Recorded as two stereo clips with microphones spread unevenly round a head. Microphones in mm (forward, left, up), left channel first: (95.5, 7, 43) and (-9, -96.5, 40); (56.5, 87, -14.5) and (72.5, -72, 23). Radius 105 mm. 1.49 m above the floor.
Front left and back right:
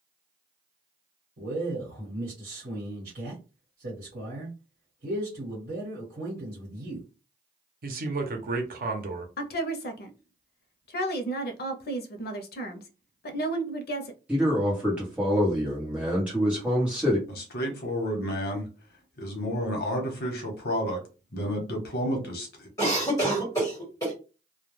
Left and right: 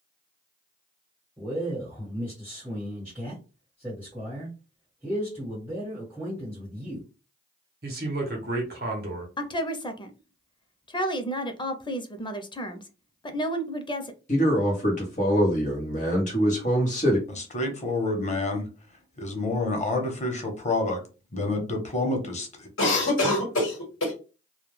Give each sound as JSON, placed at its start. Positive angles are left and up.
{"t": 1.4, "sound": "a man speaking", "azimuth_deg": -170, "distance_m": 1.1}
{"t": 7.8, "sound": "a man speaking", "azimuth_deg": -135, "distance_m": 0.7}
{"t": 9.4, "sound": "a woman speaking", "azimuth_deg": 35, "distance_m": 0.6}
{"t": 14.3, "sound": "a man speaking", "azimuth_deg": 140, "distance_m": 0.9}
{"t": 17.3, "sound": "a man speaking", "azimuth_deg": 45, "distance_m": 0.9}
{"t": 22.8, "sound": "a cough", "azimuth_deg": 120, "distance_m": 1.4}